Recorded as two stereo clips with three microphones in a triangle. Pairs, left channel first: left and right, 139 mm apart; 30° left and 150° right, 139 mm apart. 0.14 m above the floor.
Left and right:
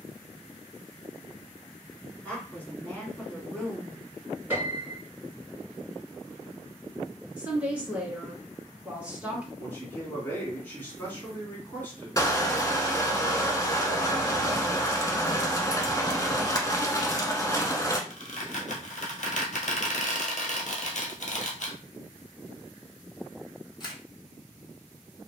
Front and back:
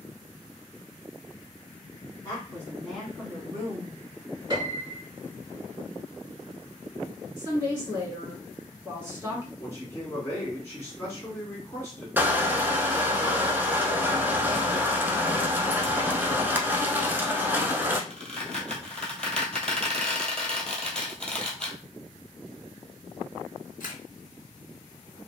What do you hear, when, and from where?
2.2 s a woman speaking: 25° left, 1.5 m; by 4.0 s 170° left, 2 m
4.5 s a piano: 150° right, 1.5 m
7.4 s a woman speaking: 145° right, 1.4 m
9.6 s a man speaking: 55° left, 1.4 m
12.2 s crushing: 145° left, 0.6 m
18.1 s a squeak: 115° left, 0.9 m
23.8 s a camera shutter: 30° left, 1.0 m